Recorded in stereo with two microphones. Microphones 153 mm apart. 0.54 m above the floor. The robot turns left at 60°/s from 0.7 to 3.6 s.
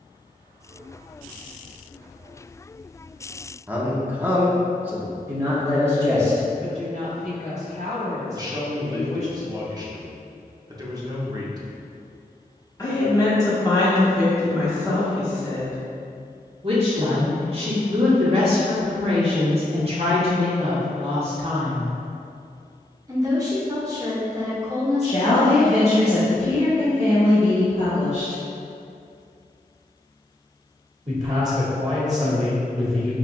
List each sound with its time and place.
3.7 s a man speaking: 10° right (ahead or behind), 0.6 m
5.3 s a man speaking: 20° right (ahead or behind), 0.8 m
6.6 s a woman speaking: 45° left (ahead or behind), 1.8 m
8.3 s a man speaking: 25° right (ahead or behind), 0.9 m
12.8 s a woman speaking: 20° left (ahead or behind), 1.0 m
16.6 s a woman speaking: 40° right (ahead or behind), 1.5 m
23.1 s a woman speaking: 25° right (ahead or behind), 1.1 m
25.0 s a woman speaking: 45° left (ahead or behind), 0.9 m
31.1 s a man speaking: 40° right (ahead or behind), 1.4 m